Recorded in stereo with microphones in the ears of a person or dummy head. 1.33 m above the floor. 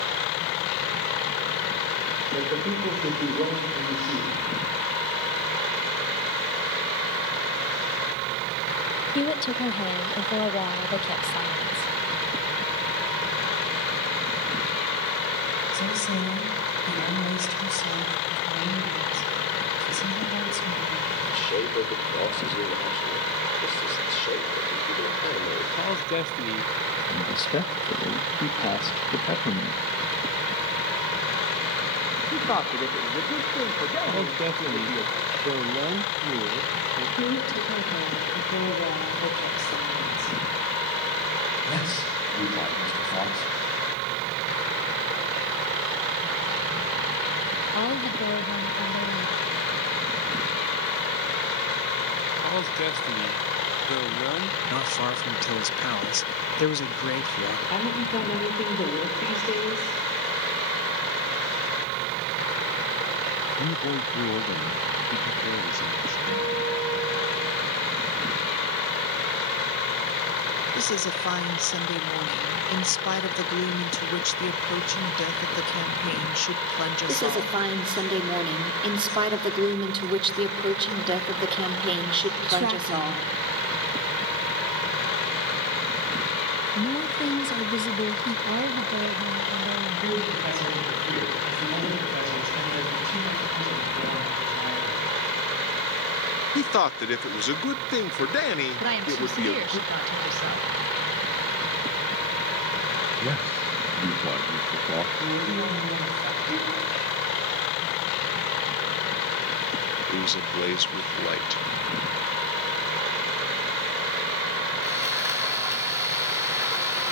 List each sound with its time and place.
2.3 s a man speaking: 35° right (ahead or behind), 5.5 m
9.2 s a woman speaking: 25° left (ahead or behind), 1.2 m
15.7 s a woman speaking: 50° left (ahead or behind), 7.5 m
21.3 s a man speaking: 40° left (ahead or behind), 3 m
25.8 s a man speaking: 40° left (ahead or behind), 0.8 m
27.1 s a man speaking: 30° left (ahead or behind), 1.5 m
32.3 s a man speaking: 20° left (ahead or behind), 2 m
34.1 s a man speaking: 35° right (ahead or behind), 1.0 m
37.2 s a woman speaking: 70° left (ahead or behind), 3.5 m
41.7 s a man speaking: 20° left (ahead or behind), 8.5 m
47.7 s a woman speaking: 65° left (ahead or behind), 1.8 m
52.4 s a man speaking: 80° left, 1.0 m
54.7 s a man speaking: 75° left (ahead or behind), 0.8 m
57.7 s a woman speaking: 35° left (ahead or behind), 4 m
63.6 s a man speaking: 65° left (ahead or behind), 0.5 m
66.3 s a guitar: 70° right (ahead or behind), 5.5 m
70.8 s a woman speaking: 85° left, 1.0 m
77.1 s a woman speaking: 30° right (ahead or behind), 4 m
82.5 s a woman speaking: 65° right (ahead or behind), 1.6 m
86.8 s a woman speaking: 25° left (ahead or behind), 1.1 m
88.5 s a woman speaking: 55° right (ahead or behind), 1.1 m
90.0 s a man speaking: 45° right (ahead or behind), 9 m
96.5 s a man speaking: 50° left (ahead or behind), 0.6 m
98.8 s a woman speaking: 70° right (ahead or behind), 1.8 m
103.2 s a man speaking: 10° right (ahead or behind), 1.3 m
105.2 s a woman speaking: 50° right (ahead or behind), 6.5 m
110.1 s a man speaking: 55° left (ahead or behind), 1.2 m
114.8 s sawing: 10° right (ahead or behind), 2.5 m